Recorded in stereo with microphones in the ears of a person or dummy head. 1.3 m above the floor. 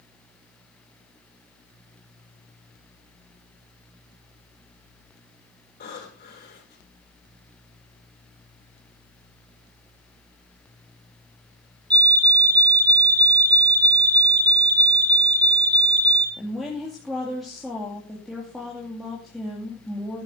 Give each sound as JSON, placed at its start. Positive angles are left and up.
{"t": 5.8, "sound": "breathing", "side_deg": 50, "distance_m": 5.0}
{"t": 11.9, "sound": "a fire alarm", "side_deg": -25, "distance_m": 1.1}
{"t": 16.4, "sound": "a woman speaking", "side_deg": 0, "distance_m": 2.5}